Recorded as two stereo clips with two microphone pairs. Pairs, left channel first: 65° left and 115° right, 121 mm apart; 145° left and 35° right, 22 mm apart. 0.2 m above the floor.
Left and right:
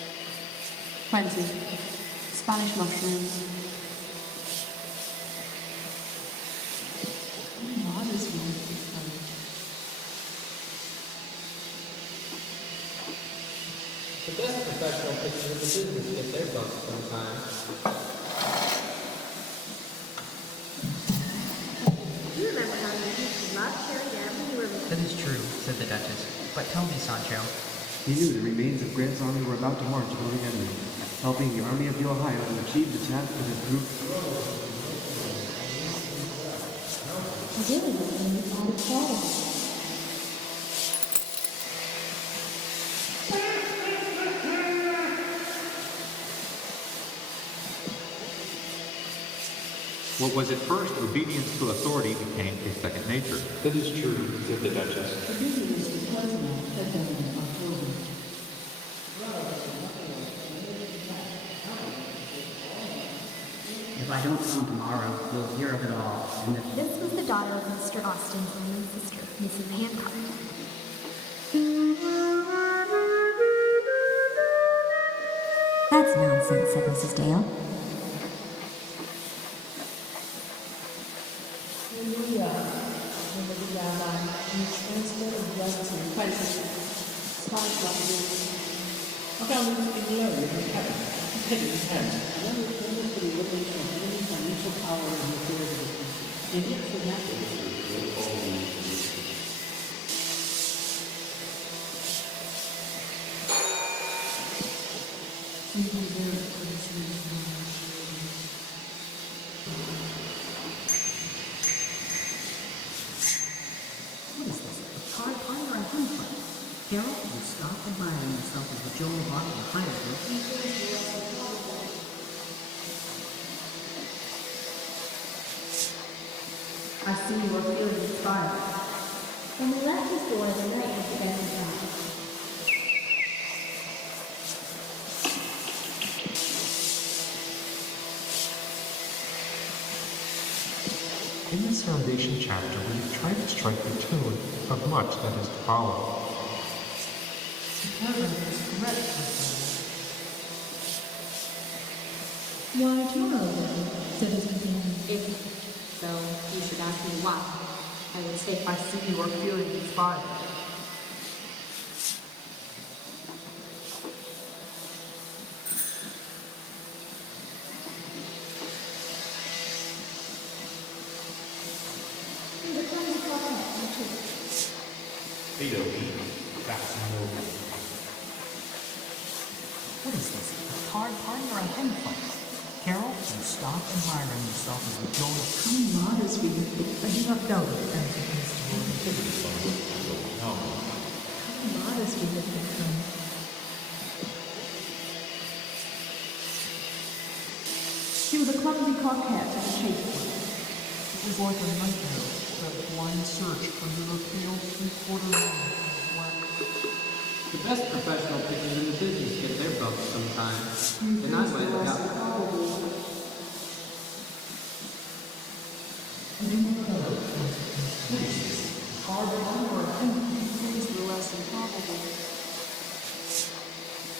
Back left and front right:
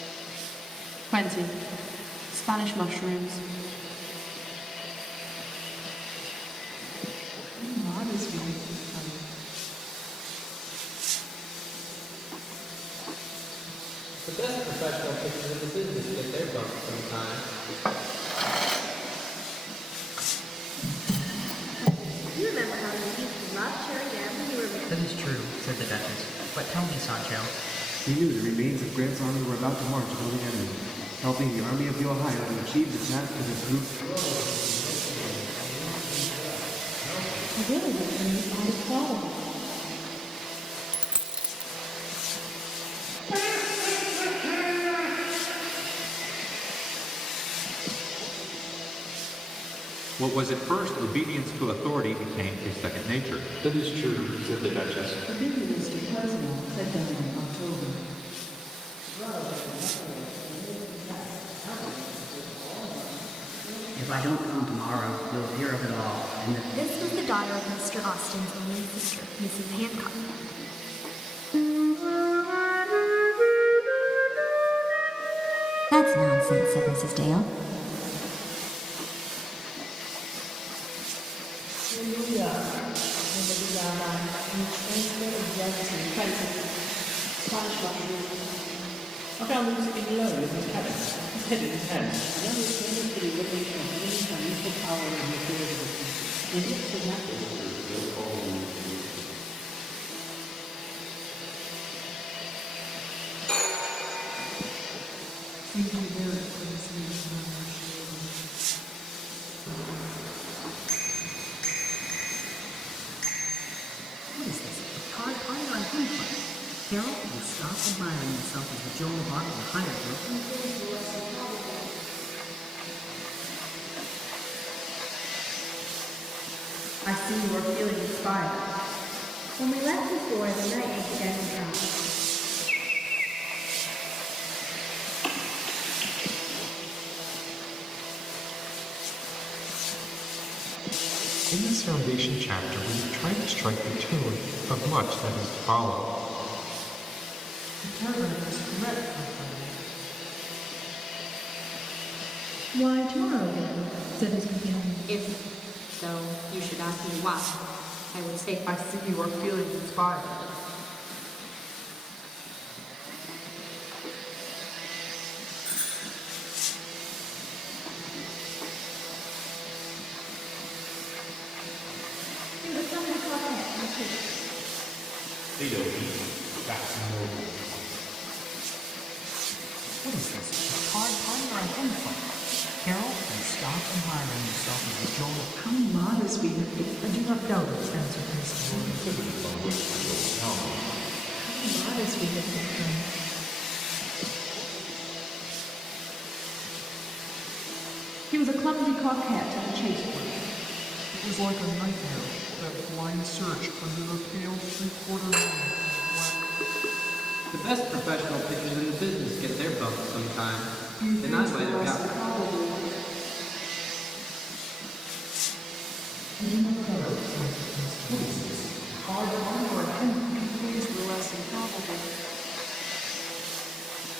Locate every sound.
1.1 s a woman speaking: 75° right, 1.1 m
7.5 s a woman speaking: 15° right, 1.6 m
14.3 s a man speaking: 145° right, 4 m
17.9 s a drawer: 60° left, 0.9 m
22.3 s a woman speaking: straight ahead, 2 m
24.9 s a man speaking: 170° left, 1.0 m
28.1 s a man speaking: 55° right, 1.0 m
33.9 s a man speaking: 145° right, 5 m
37.6 s a woman speaking: 55° right, 3.5 m
40.9 s a dropped coin: 15° right, 0.5 m
43.3 s laughter: 100° right, 6 m
50.2 s a man speaking: 40° right, 1.2 m
53.6 s a man speaking: 15° right, 4 m
55.3 s a woman speaking: 120° right, 3.5 m
59.1 s a man speaking: 80° right, 5.5 m
64.0 s a man speaking: 175° right, 3 m
66.7 s a woman speaking: 25° left, 1.2 m
71.5 s a flute: 50° right, 0.9 m
75.9 s a woman speaking: 115° left, 1.0 m
81.9 s a woman speaking: straight ahead, 3.5 m
86.2 s a woman speaking: 50° right, 5.5 m
89.4 s a man speaking: 95° right, 3.5 m
92.3 s a man speaking: 25° left, 4 m
97.3 s a man speaking: 135° right, 6 m
103.5 s a phone ringing: 160° right, 5 m
105.7 s a woman speaking: 70° right, 2 m
109.7 s a bicycle bell: 165° right, 5.5 m
114.4 s a man speaking: 25° left, 2 m
120.3 s a woman speaking: 60° right, 5.5 m
127.0 s a woman speaking: 20° left, 2.5 m
129.6 s a woman speaking: 20° left, 3.5 m
132.7 s a bird: 175° left, 1.2 m
135.2 s a crack: 135° right, 2.5 m
141.5 s a man speaking: 20° left, 1.3 m
147.8 s a woman speaking: 165° right, 1.7 m
152.7 s a woman speaking: 75° right, 1.9 m
155.1 s a woman speaking: 135° right, 1.6 m
158.7 s a woman speaking: 160° right, 1.4 m
165.7 s a bicycle bell: 65° right, 6.5 m
172.6 s a woman speaking: 80° right, 3 m
175.6 s a man speaking: 20° right, 3.5 m
180.0 s a man speaking: 160° left, 1.0 m
185.6 s a woman speaking: 115° right, 1.7 m
187.0 s a woman speaking: 170° right, 1.3 m
188.7 s a man speaking: 145° right, 4.5 m
191.4 s a woman speaking: 5° left, 2.5 m
198.3 s a woman speaking: 65° right, 1.5 m
201.1 s a woman speaking: 35° left, 1.2 m
205.3 s a phone ringing: straight ahead, 1.3 m
207.5 s a man speaking: 65° right, 2 m
211.0 s a woman speaking: 100° right, 1.8 m
216.4 s a woman speaking: 15° left, 4.5 m
218.1 s a man speaking: 40° right, 4.5 m
220.3 s a woman speaking: 55° right, 1.3 m